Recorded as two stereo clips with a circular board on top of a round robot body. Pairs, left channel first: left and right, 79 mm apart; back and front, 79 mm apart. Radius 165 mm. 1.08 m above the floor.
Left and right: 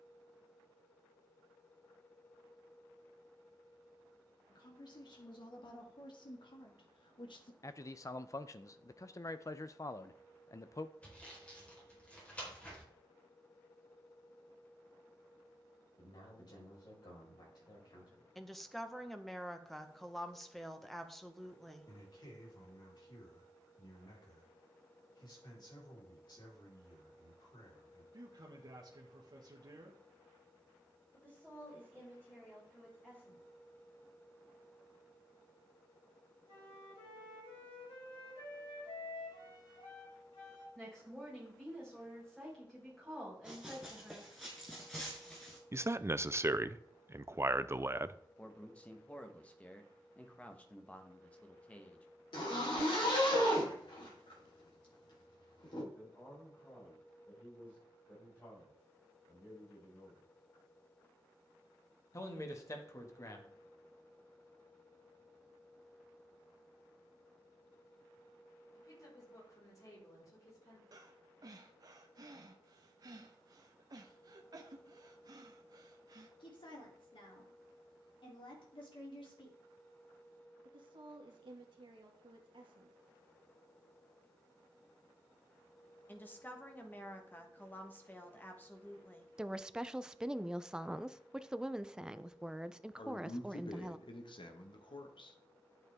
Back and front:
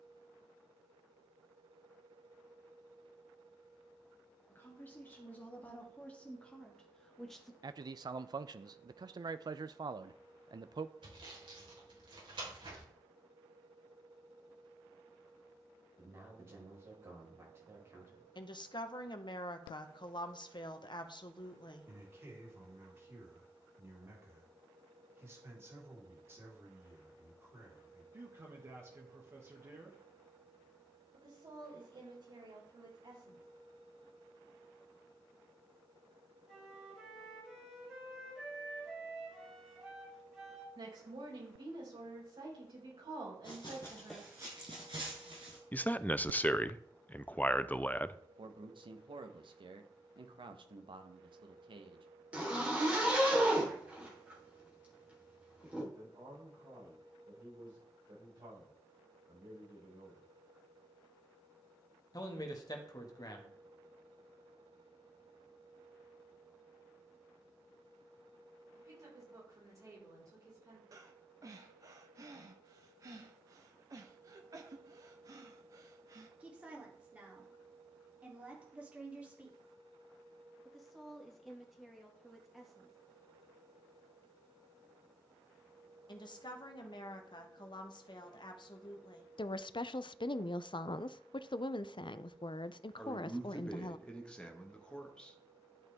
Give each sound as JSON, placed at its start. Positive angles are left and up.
{"t": 4.5, "sound": "a woman speaking", "azimuth_deg": 115, "distance_m": 3.5}
{"t": 7.6, "sound": "a man speaking", "azimuth_deg": 40, "distance_m": 0.5}
{"t": 11.0, "sound": "sawing", "azimuth_deg": 15, "distance_m": 4.5}
{"t": 16.0, "sound": "a man speaking", "azimuth_deg": 55, "distance_m": 5.0}
{"t": 18.4, "sound": "a woman speaking", "azimuth_deg": 175, "distance_m": 1.3}
{"t": 21.9, "sound": "a man speaking", "azimuth_deg": 60, "distance_m": 4.0}
{"t": 28.1, "sound": "a man speaking", "azimuth_deg": -55, "distance_m": 1.7}
{"t": 31.1, "sound": "a woman speaking", "azimuth_deg": 20, "distance_m": 7.0}
{"t": 36.5, "sound": "a flute", "azimuth_deg": 90, "distance_m": 4.5}
{"t": 40.8, "sound": "a woman speaking", "azimuth_deg": 5, "distance_m": 4.5}
{"t": 43.4, "sound": "running footsteps", "azimuth_deg": -170, "distance_m": 1.1}
{"t": 45.7, "sound": "a man speaking", "azimuth_deg": -120, "distance_m": 0.8}
{"t": 48.4, "sound": "a man speaking", "azimuth_deg": 15, "distance_m": 1.2}
{"t": 52.3, "sound": "a zipper", "azimuth_deg": 75, "distance_m": 4.0}
{"t": 55.9, "sound": "a man speaking", "azimuth_deg": 30, "distance_m": 6.5}
{"t": 62.1, "sound": "a man speaking", "azimuth_deg": 140, "distance_m": 2.0}
{"t": 68.8, "sound": "a woman speaking", "azimuth_deg": 45, "distance_m": 5.0}
{"t": 70.9, "sound": "breathing", "azimuth_deg": -50, "distance_m": 1.1}
{"t": 76.4, "sound": "a woman speaking", "azimuth_deg": 75, "distance_m": 3.0}
{"t": 80.7, "sound": "a woman speaking", "azimuth_deg": -90, "distance_m": 2.0}
{"t": 86.1, "sound": "a woman speaking", "azimuth_deg": 155, "distance_m": 1.3}
{"t": 89.4, "sound": "a woman speaking", "azimuth_deg": -170, "distance_m": 0.5}
{"t": 93.0, "sound": "a man speaking", "azimuth_deg": 105, "distance_m": 1.7}